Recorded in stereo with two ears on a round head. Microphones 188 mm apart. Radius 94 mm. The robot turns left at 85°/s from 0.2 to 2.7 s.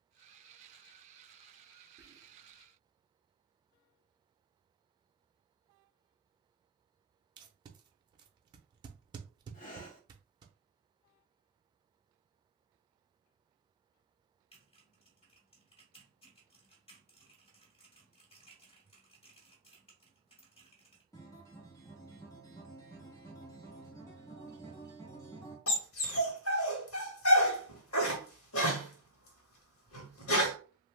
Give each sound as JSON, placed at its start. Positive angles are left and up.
{"t": 2.0, "sound": "whispering", "side_deg": -15, "distance_m": 0.7}
{"t": 7.4, "sound": "tape being pulled", "side_deg": -20, "distance_m": 0.6}
{"t": 9.5, "sound": "breathing", "side_deg": 40, "distance_m": 0.9}
{"t": 14.5, "sound": "typing on a keyboard", "side_deg": 30, "distance_m": 1.3}
{"t": 21.1, "sound": "a guitar", "side_deg": 15, "distance_m": 0.8}
{"t": 25.7, "sound": "a dog barking", "side_deg": 70, "distance_m": 0.8}